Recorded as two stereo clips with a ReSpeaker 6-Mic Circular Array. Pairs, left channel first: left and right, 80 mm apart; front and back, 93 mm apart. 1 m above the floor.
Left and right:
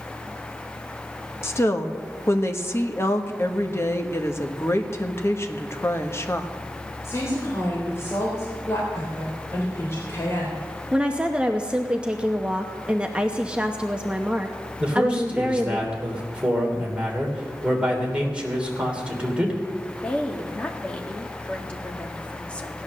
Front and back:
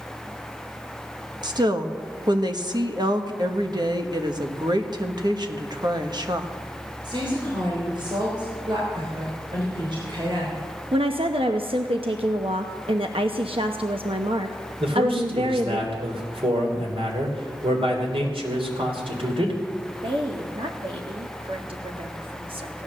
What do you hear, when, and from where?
1.4 s a woman speaking: 145° left, 1.2 m
7.0 s a woman speaking: 145° left, 3.5 m
10.9 s a woman speaking: 165° right, 0.8 m
14.8 s a man speaking: 165° right, 3 m
20.0 s a woman speaking: 165° left, 1.9 m